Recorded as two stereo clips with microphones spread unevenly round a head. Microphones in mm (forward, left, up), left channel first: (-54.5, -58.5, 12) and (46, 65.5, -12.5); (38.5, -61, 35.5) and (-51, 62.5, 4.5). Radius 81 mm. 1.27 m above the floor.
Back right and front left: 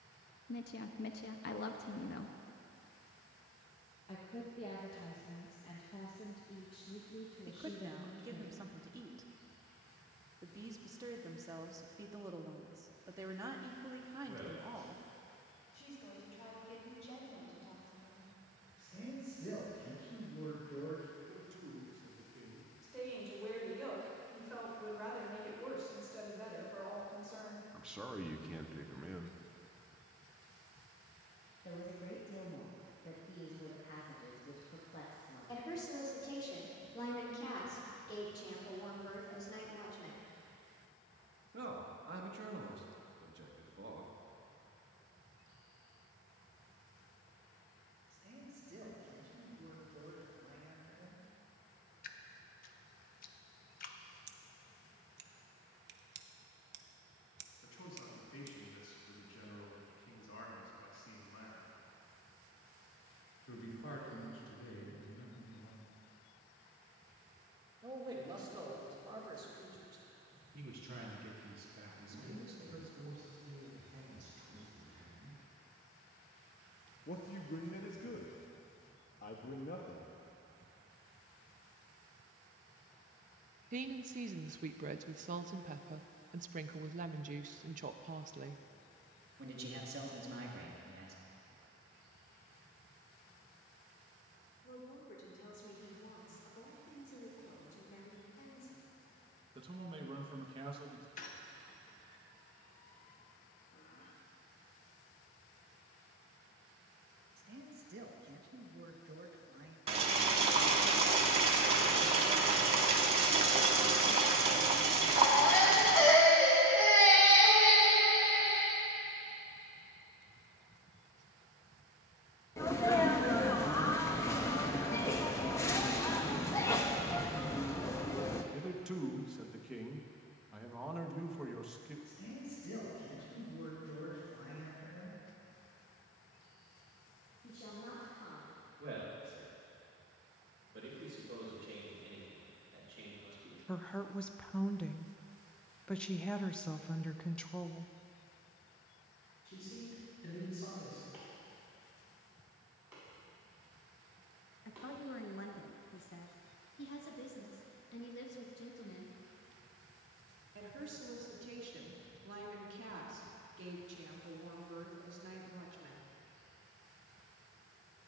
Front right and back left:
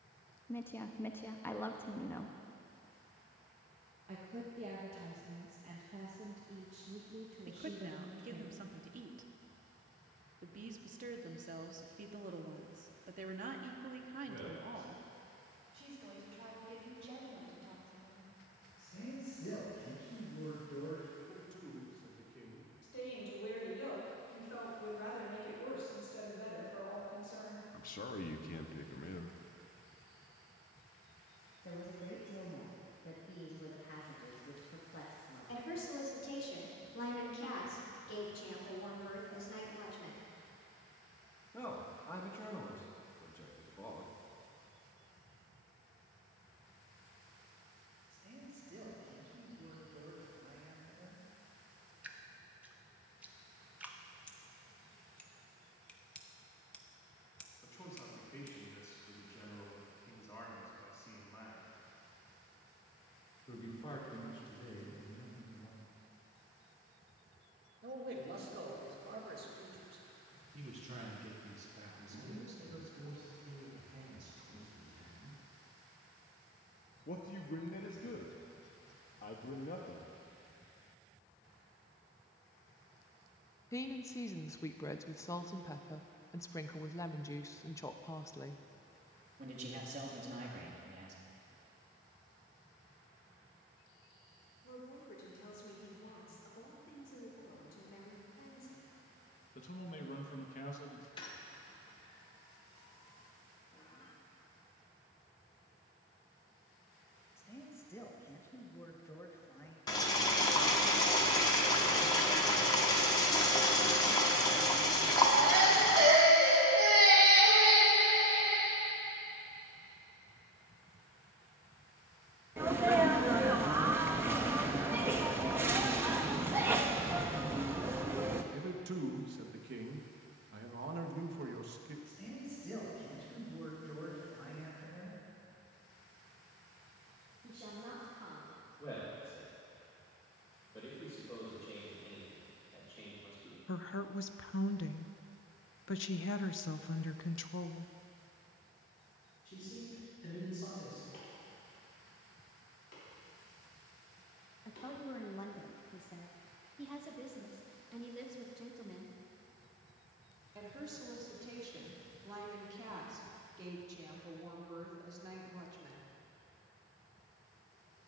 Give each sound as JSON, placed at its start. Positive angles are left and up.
{"t": 0.5, "sound": "a woman speaking", "azimuth_deg": -135, "distance_m": 0.6}
{"t": 4.1, "sound": "a woman speaking", "azimuth_deg": 175, "distance_m": 1.1}
{"t": 7.5, "sound": "a woman speaking", "azimuth_deg": 115, "distance_m": 1.0}
{"t": 14.2, "sound": "a man speaking", "azimuth_deg": 120, "distance_m": 5.0}
{"t": 15.7, "sound": "a woman speaking", "azimuth_deg": 175, "distance_m": 3.5}
{"t": 18.8, "sound": "a man speaking", "azimuth_deg": -60, "distance_m": 4.0}
{"t": 21.2, "sound": "a man speaking", "azimuth_deg": 35, "distance_m": 2.0}
{"t": 22.8, "sound": "a woman speaking", "azimuth_deg": -40, "distance_m": 4.0}
{"t": 27.7, "sound": "a man speaking", "azimuth_deg": -25, "distance_m": 0.8}
{"t": 31.6, "sound": "a woman speaking", "azimuth_deg": -85, "distance_m": 1.5}
{"t": 35.5, "sound": "a woman speaking", "azimuth_deg": -60, "distance_m": 3.0}
{"t": 41.5, "sound": "a man speaking", "azimuth_deg": 25, "distance_m": 1.6}
{"t": 48.1, "sound": "a man speaking", "azimuth_deg": 90, "distance_m": 3.5}
{"t": 52.0, "sound": "dripping", "azimuth_deg": -145, "distance_m": 0.7}
{"t": 54.3, "sound": "scissors", "azimuth_deg": 25, "distance_m": 0.6}
{"t": 57.6, "sound": "a man speaking", "azimuth_deg": -130, "distance_m": 1.8}
{"t": 63.5, "sound": "a man speaking", "azimuth_deg": -115, "distance_m": 2.0}
{"t": 67.8, "sound": "a man speaking", "azimuth_deg": 115, "distance_m": 2.0}
{"t": 70.5, "sound": "a man speaking", "azimuth_deg": 80, "distance_m": 2.5}
{"t": 72.0, "sound": "a man speaking", "azimuth_deg": 95, "distance_m": 3.0}
{"t": 77.1, "sound": "a man speaking", "azimuth_deg": -90, "distance_m": 0.8}
{"t": 83.7, "sound": "a woman speaking", "azimuth_deg": 20, "distance_m": 0.6}
{"t": 89.4, "sound": "a man speaking", "azimuth_deg": 80, "distance_m": 1.7}
{"t": 94.6, "sound": "a woman speaking", "azimuth_deg": -85, "distance_m": 2.0}
{"t": 99.5, "sound": "a man speaking", "azimuth_deg": -10, "distance_m": 1.0}
{"t": 101.2, "sound": "a squeak", "azimuth_deg": -105, "distance_m": 0.9}
{"t": 107.4, "sound": "a man speaking", "azimuth_deg": 20, "distance_m": 1.2}
{"t": 109.9, "sound": "boiling", "azimuth_deg": -5, "distance_m": 1.1}
{"t": 115.2, "sound": "a baby crying", "azimuth_deg": 155, "distance_m": 3.0}
{"t": 122.6, "sound": "a sneeze", "azimuth_deg": 160, "distance_m": 0.5}
{"t": 128.5, "sound": "a man speaking", "azimuth_deg": 135, "distance_m": 1.1}
{"t": 132.1, "sound": "a man speaking", "azimuth_deg": -140, "distance_m": 4.5}
{"t": 137.4, "sound": "a woman speaking", "azimuth_deg": -175, "distance_m": 2.0}
{"t": 138.8, "sound": "a man speaking", "azimuth_deg": 25, "distance_m": 4.5}
{"t": 143.7, "sound": "a woman speaking", "azimuth_deg": -45, "distance_m": 0.5}
{"t": 149.4, "sound": "a man speaking", "azimuth_deg": -95, "distance_m": 4.5}
{"t": 151.1, "sound": "chopping", "azimuth_deg": -30, "distance_m": 4.5}
{"t": 154.7, "sound": "a woman speaking", "azimuth_deg": -115, "distance_m": 0.8}
{"t": 156.8, "sound": "a woman speaking", "azimuth_deg": -150, "distance_m": 1.5}
{"t": 160.6, "sound": "a woman speaking", "azimuth_deg": 60, "distance_m": 2.0}